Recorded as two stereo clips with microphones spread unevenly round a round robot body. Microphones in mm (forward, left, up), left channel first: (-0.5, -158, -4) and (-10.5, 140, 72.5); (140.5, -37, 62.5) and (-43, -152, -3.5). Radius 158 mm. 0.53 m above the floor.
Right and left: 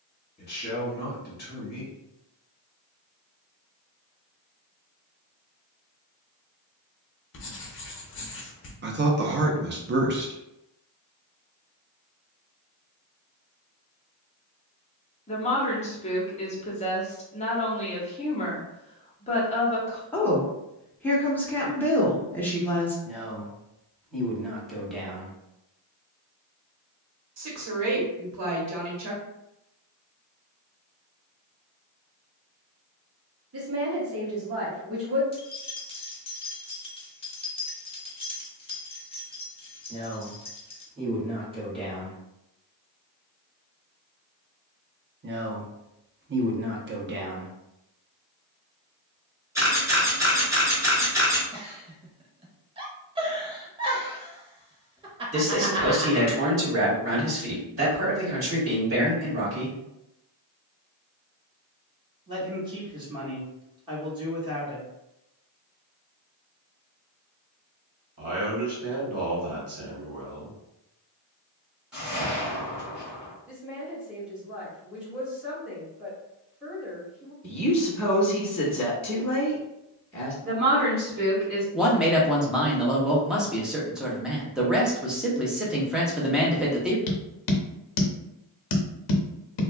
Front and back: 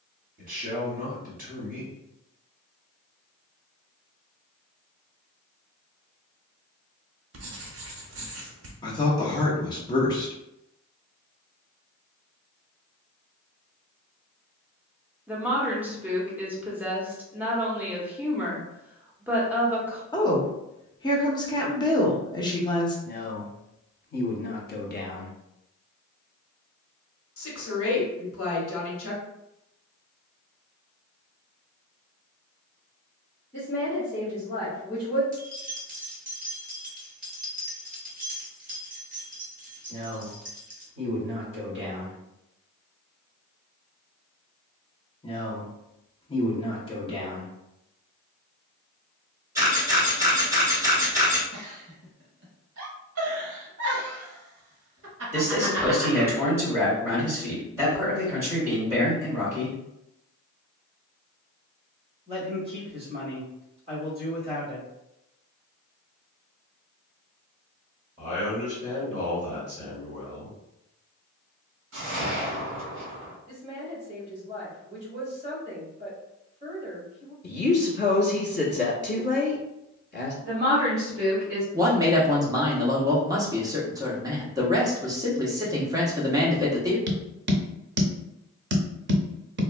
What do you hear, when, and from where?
0.4 s a man speaking: 140° right, 1.5 m
7.3 s writing: 135° right, 0.7 m
8.8 s a man speaking: 115° left, 0.6 m
15.3 s a woman speaking: 100° right, 0.9 m
20.1 s a woman speaking: 55° right, 0.8 m
23.1 s a man speaking: 15° right, 0.9 m
27.4 s a woman speaking: 60° left, 1.1 m
33.5 s a woman speaking: 130° left, 1.0 m
35.3 s keys jangling: 140° right, 1.0 m
39.9 s a man speaking: 170° left, 1.8 m
45.2 s a man speaking: 105° left, 0.8 m
49.5 s a camera shutter: 170° right, 1.4 m
51.5 s a giggle: 165° left, 0.5 m
55.3 s a man speaking: 145° left, 1.8 m
62.3 s a man speaking: 175° left, 1.5 m
68.2 s a man speaking: 140° left, 1.5 m
71.9 s a whoosh: straight behind, 1.5 m
73.5 s a woman speaking: 165° right, 1.5 m
77.4 s a woman speaking: 20° right, 1.0 m
80.4 s a woman speaking: 155° left, 1.2 m
81.7 s a man speaking: 160° right, 0.8 m
87.1 s tapping: 105° right, 0.7 m